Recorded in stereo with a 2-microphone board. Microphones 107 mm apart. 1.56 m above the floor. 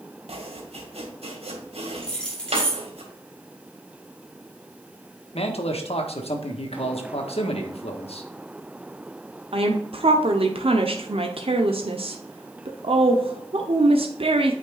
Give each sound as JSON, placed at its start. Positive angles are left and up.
{"t": 0.3, "sound": "chopping", "side_deg": -70, "distance_m": 2.0}
{"t": 2.0, "sound": "keys jangling", "side_deg": 10, "distance_m": 3.0}
{"t": 5.3, "sound": "a man speaking", "side_deg": 70, "distance_m": 1.3}
{"t": 9.5, "sound": "a woman speaking", "side_deg": -60, "distance_m": 0.8}